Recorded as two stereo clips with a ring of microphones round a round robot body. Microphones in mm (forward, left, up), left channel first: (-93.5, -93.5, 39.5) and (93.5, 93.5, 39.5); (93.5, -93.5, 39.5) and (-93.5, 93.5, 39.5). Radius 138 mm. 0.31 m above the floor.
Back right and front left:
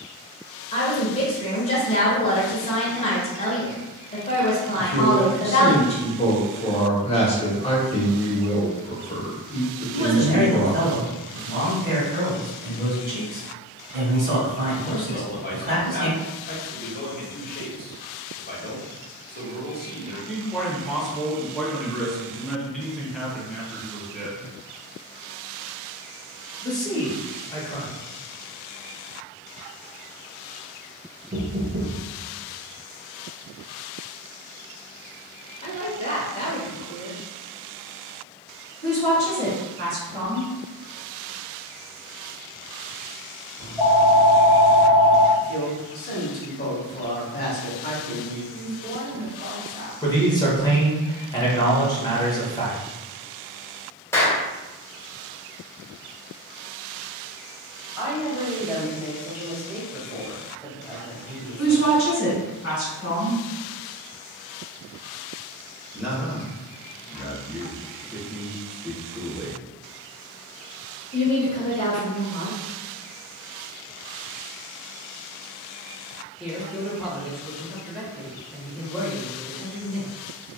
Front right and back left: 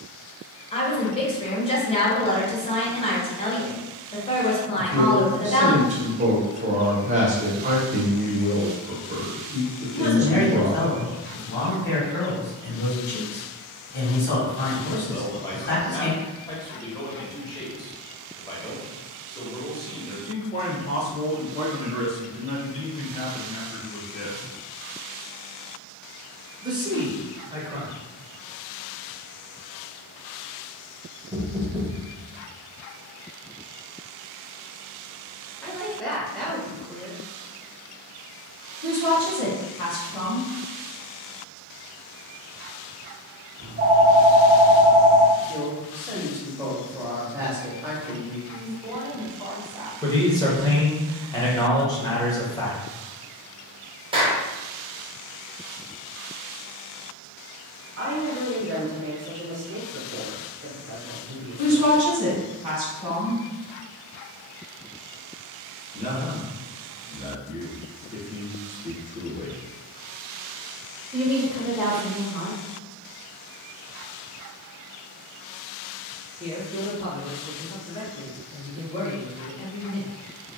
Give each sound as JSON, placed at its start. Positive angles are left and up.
{"t": 0.7, "sound": "a woman speaking", "azimuth_deg": -90, "distance_m": 1.0}
{"t": 4.7, "sound": "a man speaking", "azimuth_deg": 175, "distance_m": 1.0}
{"t": 9.9, "sound": "a man speaking", "azimuth_deg": -5, "distance_m": 1.7}
{"t": 15.1, "sound": "a man speaking", "azimuth_deg": -110, "distance_m": 1.1}
{"t": 20.3, "sound": "a man speaking", "azimuth_deg": -50, "distance_m": 0.9}
{"t": 26.6, "sound": "a man speaking", "azimuth_deg": 175, "distance_m": 0.9}
{"t": 31.3, "sound": "knocking", "azimuth_deg": 75, "distance_m": 0.5}
{"t": 35.6, "sound": "a woman speaking", "azimuth_deg": -130, "distance_m": 1.0}
{"t": 38.8, "sound": "a woman speaking", "azimuth_deg": 20, "distance_m": 1.9}
{"t": 43.6, "sound": "a phone ringing", "azimuth_deg": 135, "distance_m": 0.8}
{"t": 45.4, "sound": "a man speaking", "azimuth_deg": -150, "distance_m": 1.1}
{"t": 48.5, "sound": "a woman speaking", "azimuth_deg": 45, "distance_m": 1.3}
{"t": 50.0, "sound": "a man speaking", "azimuth_deg": -95, "distance_m": 1.0}
{"t": 54.1, "sound": "a clap", "azimuth_deg": 160, "distance_m": 1.0}
{"t": 58.0, "sound": "a woman speaking", "azimuth_deg": 125, "distance_m": 1.4}
{"t": 61.6, "sound": "a woman speaking", "azimuth_deg": -140, "distance_m": 1.8}
{"t": 65.9, "sound": "a man speaking", "azimuth_deg": -40, "distance_m": 1.0}
{"t": 71.1, "sound": "a woman speaking", "azimuth_deg": -145, "distance_m": 0.9}
{"t": 76.4, "sound": "a man speaking", "azimuth_deg": -40, "distance_m": 0.9}